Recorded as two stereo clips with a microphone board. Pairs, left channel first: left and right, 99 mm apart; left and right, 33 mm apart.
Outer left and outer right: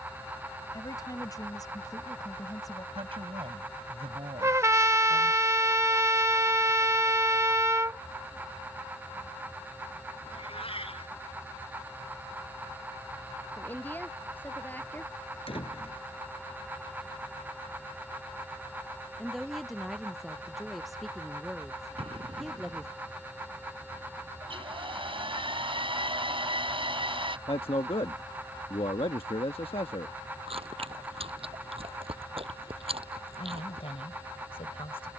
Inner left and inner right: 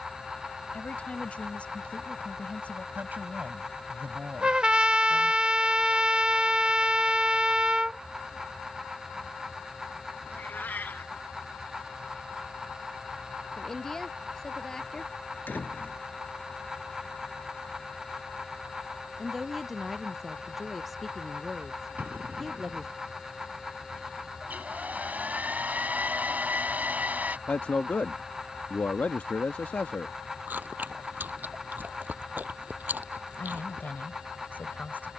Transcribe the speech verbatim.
Every time a dream is completely comprehensible. Country one, The Boy. From India, said the doctor. And though he had denied himself the joy of speaking in words, he had let his... That's no good. You are registered as assessor. I am, Benny, said Constance.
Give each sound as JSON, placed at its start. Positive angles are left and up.
{"t": 0.7, "sound": "a woman speaking", "side_deg": 40}
{"t": 3.0, "sound": "a woman speaking", "side_deg": -75}
{"t": 4.4, "sound": "a trumpet", "side_deg": -30}
{"t": 10.3, "sound": "a cat meowing", "side_deg": 80}
{"t": 13.6, "sound": "a woman speaking", "side_deg": 20}
{"t": 15.5, "sound": "a door slam", "side_deg": 75}
{"t": 19.2, "sound": "a woman speaking", "side_deg": 0}
{"t": 22.0, "sound": "an explosion", "side_deg": -80}
{"t": 24.4, "sound": "a hair dryer", "side_deg": -65}
{"t": 27.5, "sound": "a man speaking", "side_deg": 75}
{"t": 30.5, "sound": "chewing", "side_deg": -80}
{"t": 33.4, "sound": "a woman speaking", "side_deg": 75}